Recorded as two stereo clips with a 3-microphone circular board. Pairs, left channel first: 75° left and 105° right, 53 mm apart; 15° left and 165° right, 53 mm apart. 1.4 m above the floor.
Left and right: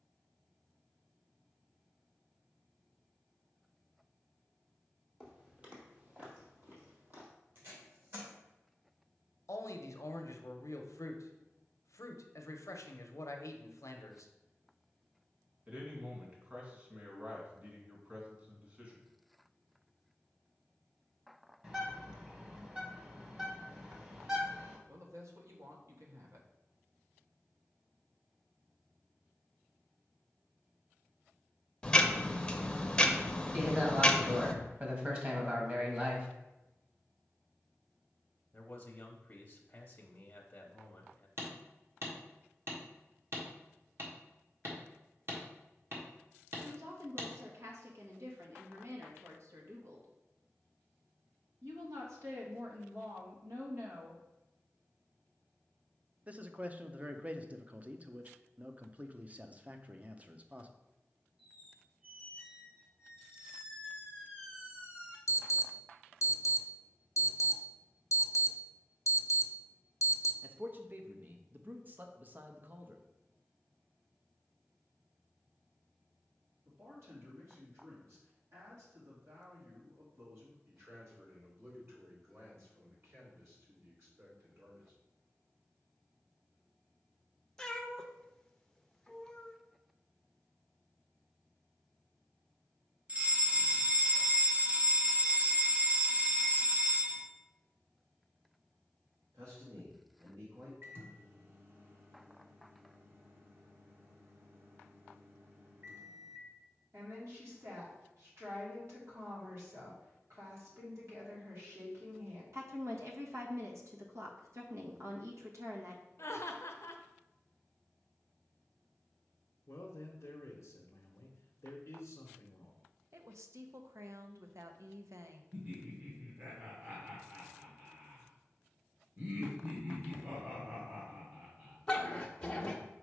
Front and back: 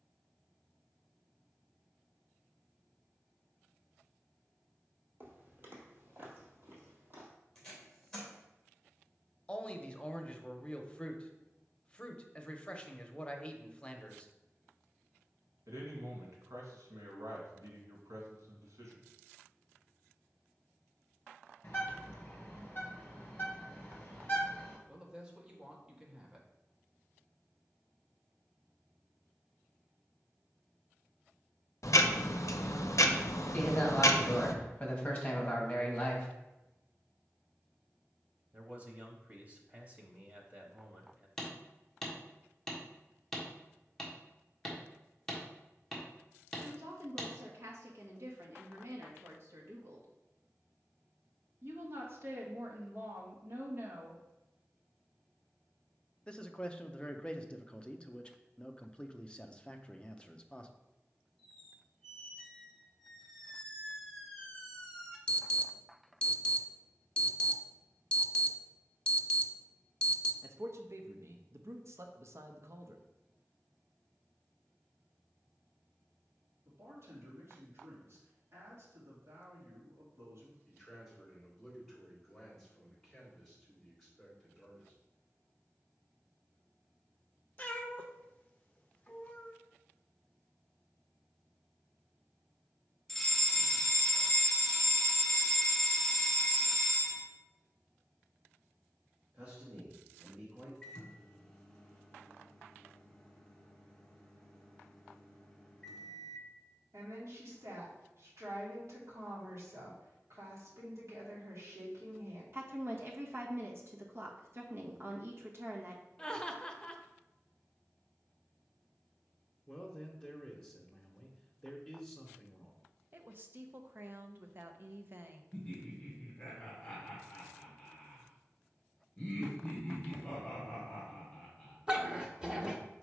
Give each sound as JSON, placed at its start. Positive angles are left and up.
{"t": 5.2, "sound": "footsteps", "azimuth_deg": -165, "distance_m": 1.7}
{"t": 7.5, "sound": "tape being pulled", "azimuth_deg": -65, "distance_m": 2.5}
{"t": 9.5, "sound": "a man speaking", "azimuth_deg": 85, "distance_m": 0.8}
{"t": 15.7, "sound": "a man speaking", "azimuth_deg": -165, "distance_m": 2.0}
{"t": 21.6, "sound": "a bird", "azimuth_deg": -35, "distance_m": 1.3}
{"t": 24.9, "sound": "a woman speaking", "azimuth_deg": -90, "distance_m": 1.4}
{"t": 31.8, "sound": "ticking", "azimuth_deg": 0, "distance_m": 0.6}
{"t": 33.5, "sound": "a man speaking", "azimuth_deg": -50, "distance_m": 1.9}
{"t": 38.5, "sound": "a man speaking", "azimuth_deg": 135, "distance_m": 0.8}
{"t": 41.4, "sound": "hammering", "azimuth_deg": -65, "distance_m": 1.4}
{"t": 46.6, "sound": "a woman speaking", "azimuth_deg": -130, "distance_m": 1.6}
{"t": 51.6, "sound": "a woman speaking", "azimuth_deg": -125, "distance_m": 1.8}
{"t": 56.3, "sound": "a man speaking", "azimuth_deg": -50, "distance_m": 0.6}
{"t": 61.4, "sound": "a squeak", "azimuth_deg": -55, "distance_m": 1.4}
{"t": 65.3, "sound": "an alarm", "azimuth_deg": 85, "distance_m": 0.7}
{"t": 70.4, "sound": "a man speaking", "azimuth_deg": -155, "distance_m": 0.7}
{"t": 76.7, "sound": "a man speaking", "azimuth_deg": -130, "distance_m": 2.5}
{"t": 80.7, "sound": "a man speaking", "azimuth_deg": -70, "distance_m": 3.5}
{"t": 87.6, "sound": "a cat meowing", "azimuth_deg": 5, "distance_m": 0.7}
{"t": 93.1, "sound": "a fire alarm", "azimuth_deg": -65, "distance_m": 0.8}
{"t": 99.3, "sound": "a man speaking", "azimuth_deg": -100, "distance_m": 1.8}
{"t": 100.8, "sound": "a microwave", "azimuth_deg": -60, "distance_m": 1.2}
{"t": 106.9, "sound": "a woman speaking", "azimuth_deg": -140, "distance_m": 2.5}
{"t": 112.5, "sound": "a woman speaking", "azimuth_deg": -125, "distance_m": 1.3}
{"t": 116.2, "sound": "laughter", "azimuth_deg": 90, "distance_m": 0.8}
{"t": 119.7, "sound": "a man speaking", "azimuth_deg": 85, "distance_m": 0.7}
{"t": 123.1, "sound": "a woman speaking", "azimuth_deg": -120, "distance_m": 0.7}
{"t": 125.5, "sound": "laughter", "azimuth_deg": -55, "distance_m": 1.1}
{"t": 131.9, "sound": "a dog barking", "azimuth_deg": 130, "distance_m": 0.9}